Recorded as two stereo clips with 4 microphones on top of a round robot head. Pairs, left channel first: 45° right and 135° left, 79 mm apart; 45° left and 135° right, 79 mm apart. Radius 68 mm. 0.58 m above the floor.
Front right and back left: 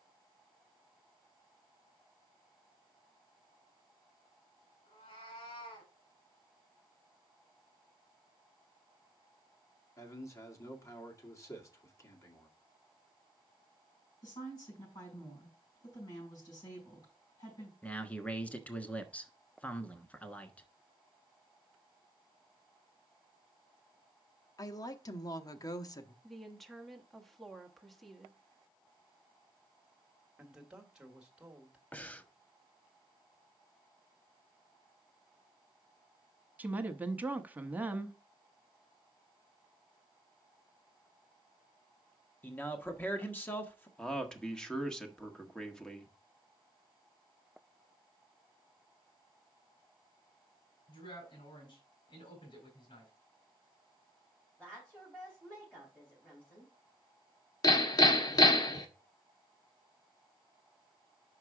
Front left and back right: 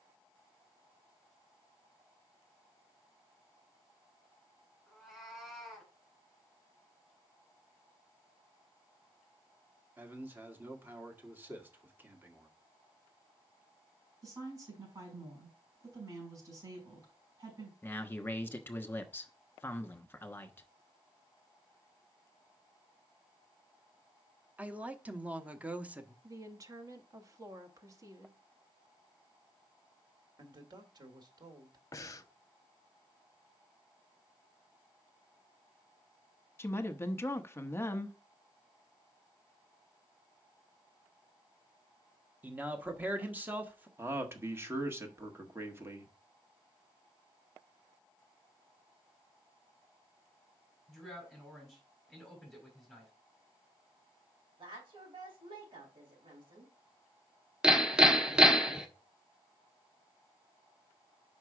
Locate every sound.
4.9 s a cat meowing: 45° right, 3 m; by 5.9 s 40° right, 2.5 m
10.0 s a man speaking: 75° right, 1.8 m
14.2 s a woman speaking: 85° right, 5 m
17.8 s a man speaking: 10° left, 1.2 m
24.6 s a woman speaking: 65° right, 0.9 m
26.2 s a woman speaking: 135° right, 1.4 m
30.4 s a man speaking: 145° right, 1.8 m
31.9 s breathing: 20° left, 0.7 m
36.6 s a woman speaking: 80° left, 0.9 m
42.4 s a man speaking: 85° right, 1.1 m
44.0 s a man speaking: 120° right, 1.4 m
50.9 s a man speaking: 40° right, 3.5 m
54.6 s a woman speaking: 115° right, 3.5 m
57.6 s hammering: 55° right, 1.2 m